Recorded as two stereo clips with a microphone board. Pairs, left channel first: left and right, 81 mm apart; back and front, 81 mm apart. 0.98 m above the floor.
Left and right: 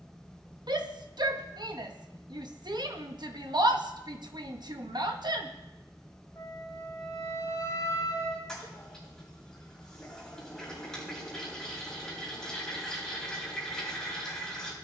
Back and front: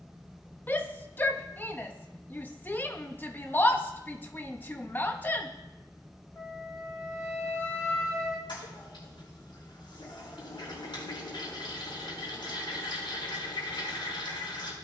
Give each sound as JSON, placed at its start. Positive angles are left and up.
{"t": 0.7, "sound": "a shout", "azimuth_deg": -115, "distance_m": 1.0}
{"t": 6.3, "sound": "a flute", "azimuth_deg": 135, "distance_m": 4.0}
{"t": 8.5, "sound": "a toilet flushing", "azimuth_deg": 175, "distance_m": 4.5}